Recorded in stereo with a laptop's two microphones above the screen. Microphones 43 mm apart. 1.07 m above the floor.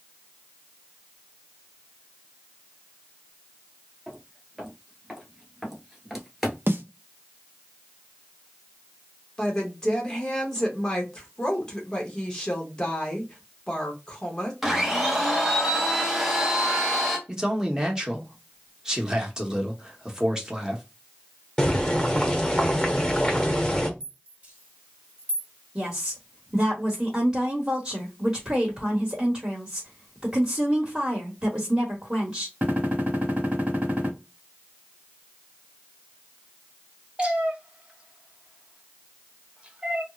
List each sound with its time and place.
4.1 s footsteps: 10° right (ahead or behind), 1.3 m; by 6.6 s centre (ahead or behind), 1.1 m
6.7 s a snare drum: 60° right (ahead or behind), 0.6 m
9.4 s a woman speaking: 15° left (ahead or behind), 1.0 m
14.6 s a blender: 5° right (ahead or behind), 0.7 m
17.3 s a man speaking: 15° right (ahead or behind), 1.1 m
21.6 s boiling: 20° left (ahead or behind), 0.8 m
24.0 s a rattle: 25° right (ahead or behind), 1.7 m
25.8 s a woman speaking: 20° right (ahead or behind), 1.3 m
32.6 s a gunshot: 35° right (ahead or behind), 1.0 m
37.2 s a cat meowing: 25° right (ahead or behind), 0.5 m